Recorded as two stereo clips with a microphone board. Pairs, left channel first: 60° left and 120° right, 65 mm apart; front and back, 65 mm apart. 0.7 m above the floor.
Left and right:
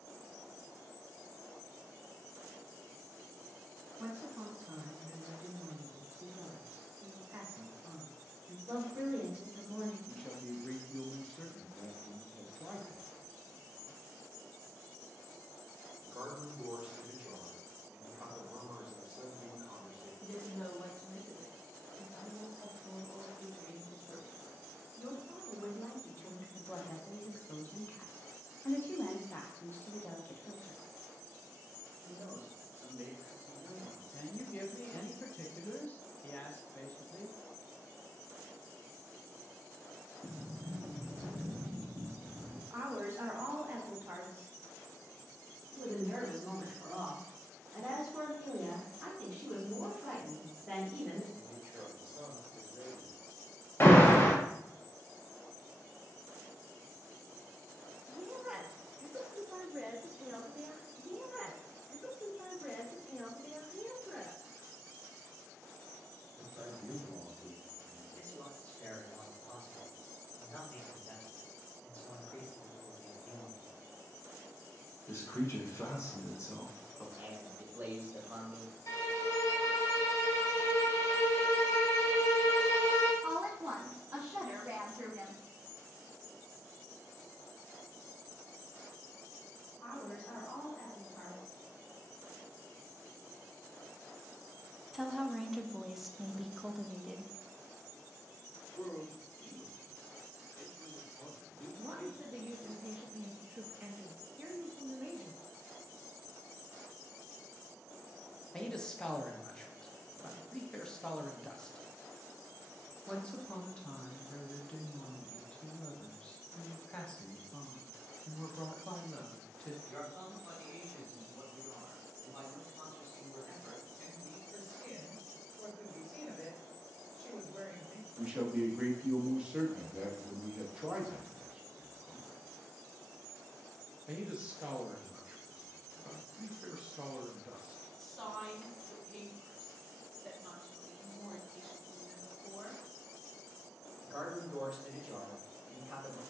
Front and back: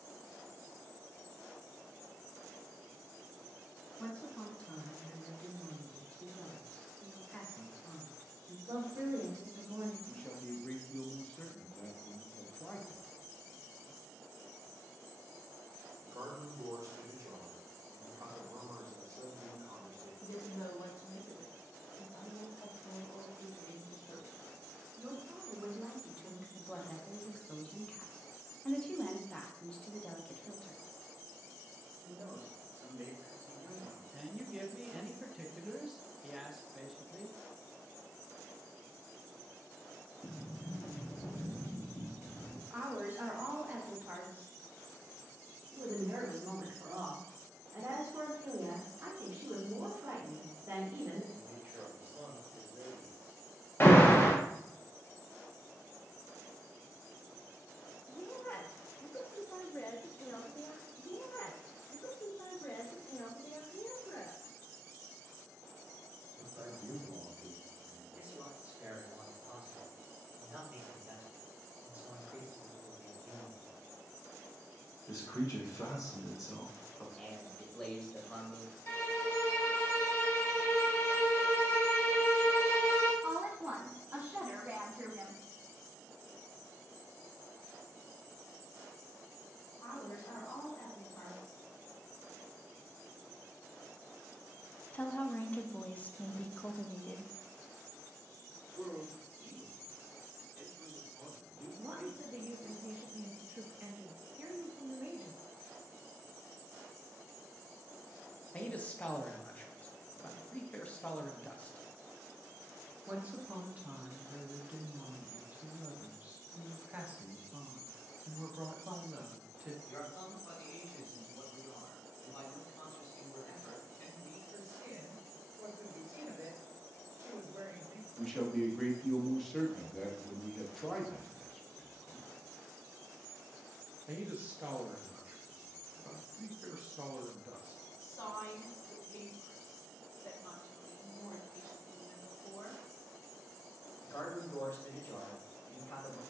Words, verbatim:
Once upon a time, there lived in Normandy two brothers who were happy and fond. And so brilliant in the morning. We shall be a great deal more certain of that when we have tried it. The garden door stood ajar, and he caught the murmurs of sibling conversation. He didn't know what to make of it. If anyone had told Dorothy dream his rose. Your father would like you to look at the blood vessels exposed in cats. And the two hands fastened to the delicate filter. Who knows? Someday it could see young ones. Can you give me any particulars? He asked patiently. Ours are all apple parts. It was a nervous moment for all. And as for Amelia, I think she was more frightened than even the nature of the sun is radiant. Yes, ever since I read the tales of the yes, ever since I read the tales of the Alhambra. What side do you belong to? I guess you ought to spare as long as possible without making them desperate, and so increase the difficulty of killing them. This creature fastened itself up, and it blazed upon me. All at once, a shudder ran through him. Ours are all apple parts. Tell how Ranger boys may be cultivated. World evil. Entering upon new. Why, said the youth impatiently as the trooper entered. Here are you from the Ranger. I ain't a scholar in mushrooms, but I'm a pretty fair scholar in dust. Once upon a time, there lived in Normandy two lovers who were passing fond, and were brought by love to... We are thumbed by the ages into what we are, and by no conscious inward effort can we... Her skin, what could be seen of it, she was wearing green... We shall be a great deal more certain of that when we have tried them, answered Mankind. I ain't a scholar in mushrooms, but I'm a pretty fair scholar in dust. Sign the papers, said Montoni, more impatiently than before. The guard room door stood ajar, and he caught the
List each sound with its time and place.
4.0 s a woman speaking: 70° right, 1.2 m
8.7 s a woman speaking: 170° left, 2.0 m
10.1 s a man speaking: straight ahead, 0.6 m
16.0 s a man speaking: 170° left, 1.5 m
20.2 s a woman speaking: 5° right, 1.1 m
25.0 s a woman speaking: 105° left, 1.2 m
26.6 s a woman speaking: 65° left, 0.8 m
32.0 s a man speaking: 160° right, 1.2 m
34.1 s a man speaking: 100° left, 0.7 m
40.2 s a sliding door: 40° right, 0.7 m
42.7 s a woman speaking: 145° right, 1.1 m
45.7 s a woman speaking: 140° left, 1.8 m
51.4 s a man speaking: 145° right, 1.2 m
53.8 s an alarm: 30° left, 0.7 m
58.1 s a woman speaking: 45° right, 0.8 m
61.0 s a woman speaking: 10° right, 2 m
66.4 s a man speaking: 160° left, 1.9 m
68.1 s a man speaking: 120° left, 1.5 m
75.1 s a man speaking: 20° left, 1.8 m
77.2 s a man speaking: 75° right, 1.2 m
78.9 s a violin: 40° left, 1.3 m
83.2 s a woman speaking: 165° right, 1.1 m
89.8 s a woman speaking: 5° left, 1.3 m
94.9 s a woman speaking: 35° right, 0.5 m
98.7 s a man speaking: 125° left, 1.3 m
101.8 s a woman speaking: 170° right, 0.6 m
108.5 s a man speaking: straight ahead, 0.7 m
113.1 s a woman speaking: 130° left, 0.9 m
119.8 s a man speaking: 5° left, 2.5 m
124.5 s a woman speaking: 140° left, 2 m
128.2 s a man speaking: 85° right, 0.8 m
134.1 s a man speaking: 170° right, 0.6 m
138.0 s a woman speaking: 25° right, 1.3 m
144.0 s a man speaking: 40° right, 1.8 m